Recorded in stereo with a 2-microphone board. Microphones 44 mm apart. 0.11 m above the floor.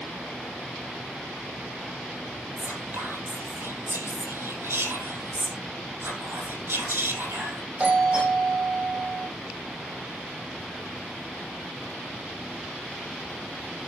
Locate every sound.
2.6 s whispering: 60° right (ahead or behind), 3.5 m
7.8 s a doorbell: 30° right (ahead or behind), 5.5 m